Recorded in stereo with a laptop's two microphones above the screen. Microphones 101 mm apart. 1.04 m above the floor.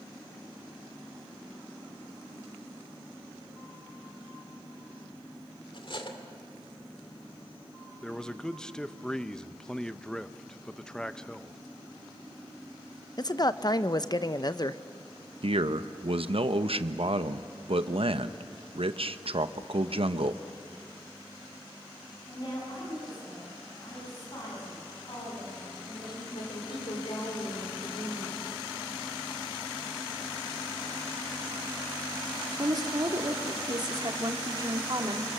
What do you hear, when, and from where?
5.7 s cutlery clinking: 60° left (ahead or behind), 2 m
8.0 s a man speaking: 5° left (ahead or behind), 0.8 m
13.2 s a woman speaking: 40° left (ahead or behind), 0.5 m
15.4 s a man speaking: 70° right (ahead or behind), 0.7 m
22.3 s a woman speaking: 45° left (ahead or behind), 7.5 m
26.3 s a woman speaking: 70° left (ahead or behind), 3.5 m
32.6 s a woman speaking: 40° right (ahead or behind), 2.0 m